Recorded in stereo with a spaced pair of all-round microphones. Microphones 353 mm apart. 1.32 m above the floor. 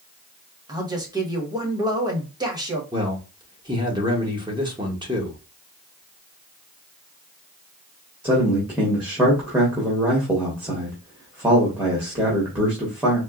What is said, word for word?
I'll just give you one blow and dash your... Well, he had the remedy for this one, too. Suddenly came the sharp crack of a rifle outside, followed by a scattered burst of fire.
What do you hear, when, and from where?
0.7 s a man speaking: 10° right (ahead or behind), 1.2 m
2.9 s a man speaking: 15° right (ahead or behind), 1.0 m
8.2 s a man speaking: 5° right (ahead or behind), 1.2 m